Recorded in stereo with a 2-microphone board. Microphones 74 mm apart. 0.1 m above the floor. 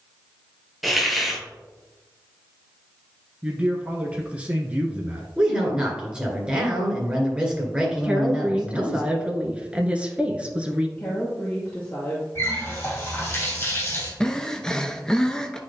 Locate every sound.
0.8 s a hiss: centre (ahead or behind), 1.5 m
3.4 s a man speaking: 20° right (ahead or behind), 1.1 m
5.4 s a woman speaking: 15° right (ahead or behind), 1.8 m
8.0 s a woman speaking: 15° right (ahead or behind), 1.4 m
11.0 s a woman speaking: 20° left (ahead or behind), 1.9 m
12.3 s a running tap: 35° left (ahead or behind), 3 m
14.2 s breathing: 10° left (ahead or behind), 0.8 m